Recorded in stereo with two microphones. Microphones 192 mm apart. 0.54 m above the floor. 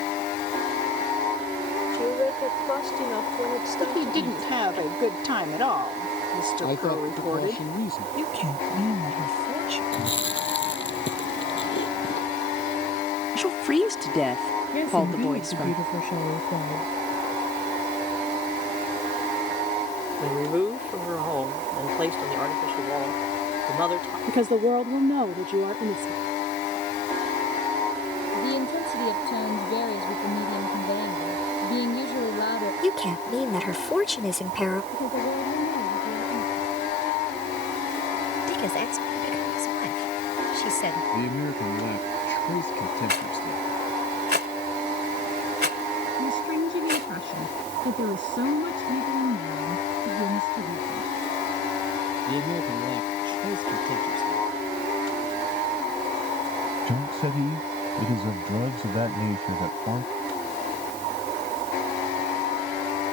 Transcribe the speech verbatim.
But he didn't have a good time at all, Mister Crow reported. You can't blame her friendship. She'll freeze to death, yes, called the voice from. Beautiful shadow replied. When removed from her home and placed on the artificial wall, the mother taught. Because the world will know that you are innocent. The intensity of tones varies with the medium conveying them, being usually louder. You can't mean that her fortune is in peril. Because the world will know that you are innocent. Because that's his wife, she said. The American laughed trace contemptuously. The estranging impression that there is so much evil in man begins to weaken. The American laughed trace contemptuously. Junk, said he, it is of drugs of that nature that part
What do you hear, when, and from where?
1.9 s a woman speaking: 15° left (ahead or behind); by 4.8 s 35° right (ahead or behind)
3.8 s a woman speaking: 25° right (ahead or behind)
6.6 s a man speaking: 50° left (ahead or behind)
8.2 s a woman speaking: 35° right (ahead or behind)
9.9 s chewing: 75° left (ahead or behind)
13.3 s a woman speaking: centre (ahead or behind)
14.7 s a woman speaking: 40° left (ahead or behind)
20.2 s a man speaking: 10° right (ahead or behind)
24.3 s a woman speaking: 40° right (ahead or behind)
28.3 s a woman speaking: 60° left (ahead or behind)
32.8 s a woman speaking: centre (ahead or behind)
34.9 s a woman speaking: 75° left (ahead or behind)
38.5 s a woman speaking: 60° left (ahead or behind)
41.1 s a man speaking: 70° left (ahead or behind)
43.1 s a rattle: 60° right (ahead or behind)
46.2 s a woman speaking: 75° right (ahead or behind)
52.3 s a man speaking: 25° right (ahead or behind)
56.9 s a man speaking: 30° right (ahead or behind)